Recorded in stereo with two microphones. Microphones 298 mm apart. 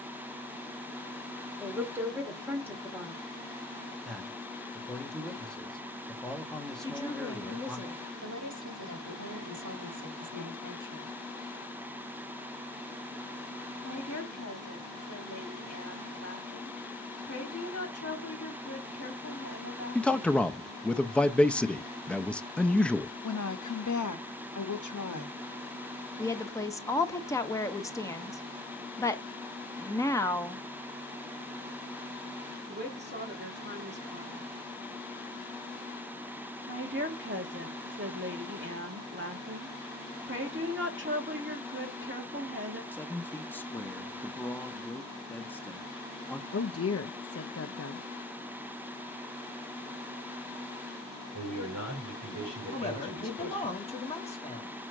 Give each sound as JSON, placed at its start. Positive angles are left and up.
{"t": 1.6, "sound": "a woman speaking", "side_deg": -5, "distance_m": 3.0}
{"t": 4.0, "sound": "a man speaking", "side_deg": 0, "distance_m": 1.8}
{"t": 6.8, "sound": "a woman speaking", "side_deg": 15, "distance_m": 2.0}
{"t": 8.2, "sound": "a woman speaking", "side_deg": -80, "distance_m": 2.0}
{"t": 13.8, "sound": "a woman speaking", "side_deg": 55, "distance_m": 2.0}
{"t": 19.9, "sound": "a man speaking", "side_deg": 5, "distance_m": 0.6}
{"t": 23.2, "sound": "a woman speaking", "side_deg": 75, "distance_m": 1.0}
{"t": 26.2, "sound": "a woman speaking", "side_deg": 10, "distance_m": 0.9}
{"t": 32.7, "sound": "a woman speaking", "side_deg": -35, "distance_m": 2.0}
{"t": 36.7, "sound": "a woman speaking", "side_deg": -40, "distance_m": 2.0}
{"t": 42.9, "sound": "a man speaking", "side_deg": 5, "distance_m": 1.0}
{"t": 46.5, "sound": "a woman speaking", "side_deg": 50, "distance_m": 0.6}
{"t": 51.3, "sound": "a man speaking", "side_deg": -60, "distance_m": 4.0}
{"t": 52.7, "sound": "a man speaking", "side_deg": 20, "distance_m": 1.6}